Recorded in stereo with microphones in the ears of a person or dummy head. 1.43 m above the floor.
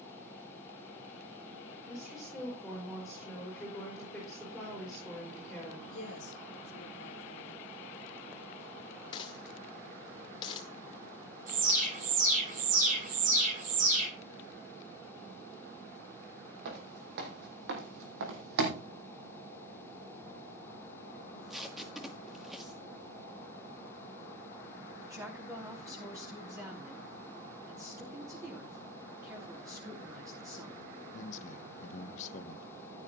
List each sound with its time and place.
1.9 s a woman speaking: 5° left (ahead or behind), 5 m
5.9 s a woman speaking: 60° left (ahead or behind), 2.5 m
9.1 s a dropped coin: 30° left (ahead or behind), 1.8 m
11.5 s an alarm: 40° right (ahead or behind), 3.5 m
16.6 s footsteps: 60° right (ahead or behind), 4 m; by 18.8 s 65° right (ahead or behind), 3.5 m
21.2 s tape being pulled: centre (ahead or behind), 1.7 m
25.0 s a woman speaking: 15° right (ahead or behind), 3 m
31.1 s a man speaking: 45° left (ahead or behind), 0.9 m